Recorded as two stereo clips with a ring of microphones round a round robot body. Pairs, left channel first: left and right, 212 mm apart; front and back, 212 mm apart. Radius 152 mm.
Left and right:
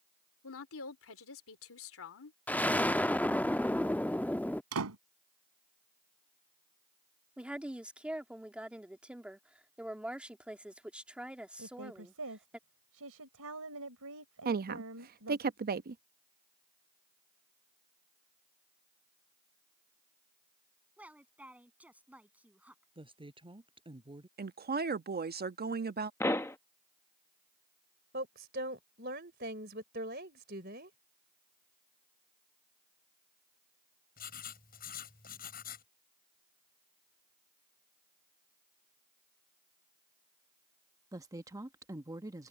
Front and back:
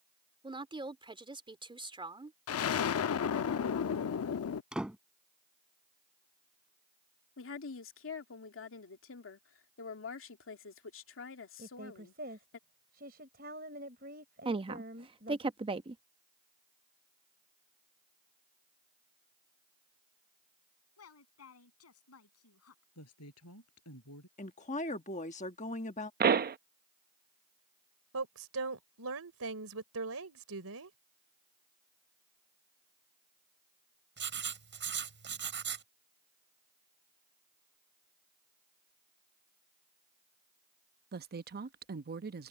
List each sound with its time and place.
0.4 s a woman speaking: 115° left
2.5 s an explosion: 5° left
4.7 s a door slam: 95° right
7.4 s a woman speaking: 5° right
11.6 s a woman speaking: 120° right
14.4 s a woman speaking: 120° right
21.0 s a woman speaking: 5° right
22.9 s a woman speaking: 25° right
24.4 s a woman speaking: 55° right
26.2 s a pop: 165° left
28.1 s a woman speaking: 150° right
34.2 s writing: 150° left
41.1 s a woman speaking: 160° right